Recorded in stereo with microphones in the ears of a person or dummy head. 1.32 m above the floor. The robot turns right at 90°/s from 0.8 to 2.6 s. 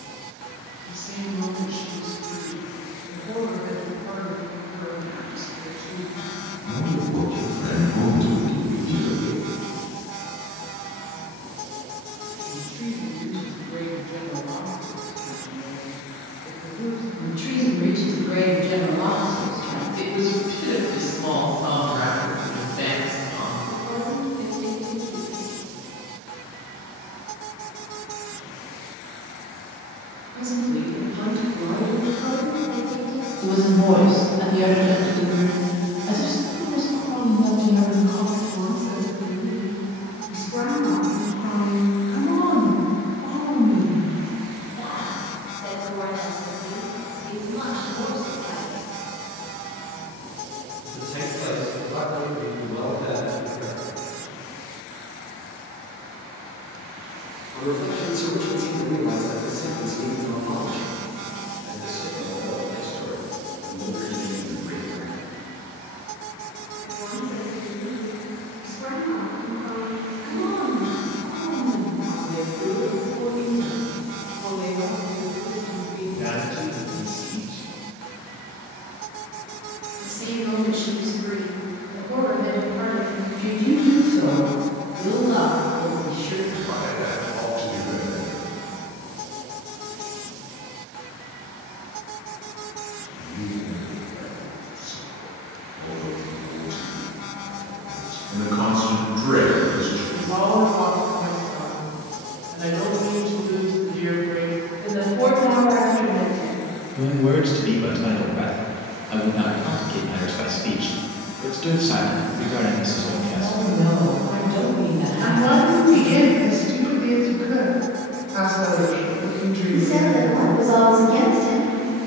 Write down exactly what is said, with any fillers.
Same moment she was three. Before her, every part of her map disappeared too. Mondo poco è molto intuitivo. And the trees and ridges of the greater general opposites, Captain Baylor. If the woods and the trees and ridges of greater general opposites, Cap. It was a pitifully small thumb record for an advanced thumb. It wasn't fifty-fifty. Presently it floated light over the garden, or fainted. There was a noise, and the other took to the roof, as if something was crawling up to her cot. Once I was believing. He sprang up and crying, "Come on, follow me." "That," said Coronel stiffly, "is much worse already." If it takes place, the battle will be well there to prepare for it. On reflection, Sir Richmond seemed to realize that this sentence needed an apology. As the signal of history, the modernisation of Great Britain. At once I was believing. He sprang up and crying, "Come on, follow me." Are they good or evil? Will they help make Bristol free? Vanity and conceit? The same moment she was free. The horror that departed from her. Should you do so, your luck will be sure to. I had ought to be prepared. You won't get better after supper, although from naughty habits and a constant dread of mischief. It's all I've got for my son, and I don't mean to lose the dear grace in the fourth hour after midday. Knowing words to be but idle breath, I would not complicate matters by speech, but stood silent, regarding Missus Oldcastle. Oh no, I don't mean that. And why didn't you begin as stupidly as you could? Asked Elyot, looking dreamily. He said that luck was always against him.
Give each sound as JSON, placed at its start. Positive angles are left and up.
{"t": 0.8, "sound": "a woman speaking", "azimuth_deg": 165, "distance_m": 1.0}
{"t": 6.7, "sound": "a man speaking", "side_deg": 65, "distance_m": 0.8}
{"t": 12.5, "sound": "a woman speaking", "side_deg": 35, "distance_m": 0.7}
{"t": 17.2, "sound": "a woman speaking", "side_deg": 45, "distance_m": 1.0}
{"t": 19.9, "sound": "a woman speaking", "side_deg": 70, "distance_m": 0.7}
{"t": 23.7, "sound": "a woman speaking", "side_deg": -55, "distance_m": 0.8}
{"t": 30.3, "sound": "a woman speaking", "side_deg": -65, "distance_m": 0.6}
{"t": 32.0, "sound": "a woman speaking", "side_deg": 70, "distance_m": 1.0}
{"t": 33.4, "sound": "a woman speaking", "side_deg": 40, "distance_m": 1.5}
{"t": 38.3, "sound": "a woman speaking", "side_deg": 60, "distance_m": 1.2}
{"t": 44.6, "sound": "a woman speaking", "side_deg": 30, "distance_m": 1.2}
{"t": 50.8, "sound": "a man speaking", "side_deg": 45, "distance_m": 1.4}
{"t": 57.5, "sound": "a man speaking", "side_deg": 40, "distance_m": 0.5}
{"t": 61.6, "sound": "a man speaking", "side_deg": -20, "distance_m": 0.5}
{"t": 66.8, "sound": "a woman speaking", "side_deg": -10, "distance_m": 0.7}
{"t": 72.1, "sound": "a woman speaking", "side_deg": -35, "distance_m": 0.6}
{"t": 76.1, "sound": "a man speaking", "side_deg": 10, "distance_m": 0.6}
{"t": 80.0, "sound": "a woman speaking", "side_deg": -65, "distance_m": 0.6}
{"t": 83.4, "sound": "a woman speaking", "side_deg": 55, "distance_m": 1.2}
{"t": 86.5, "sound": "a man speaking", "side_deg": -15, "distance_m": 0.5}
{"t": 93.2, "sound": "a man speaking", "side_deg": 75, "distance_m": 0.7}
{"t": 98.3, "sound": "a man speaking", "side_deg": -85, "distance_m": 0.6}
{"t": 100.1, "sound": "a woman speaking", "side_deg": -5, "distance_m": 1.2}
{"t": 104.8, "sound": "a woman speaking", "side_deg": 20, "distance_m": 1.2}
{"t": 107.0, "sound": "a man speaking", "side_deg": 5, "distance_m": 0.5}
{"t": 113.3, "sound": "a woman speaking", "side_deg": -15, "distance_m": 1.0}
{"t": 115.2, "sound": "a woman speaking", "side_deg": -35, "distance_m": 1.1}
{"t": 119.7, "sound": "a woman speaking", "side_deg": -35, "distance_m": 0.5}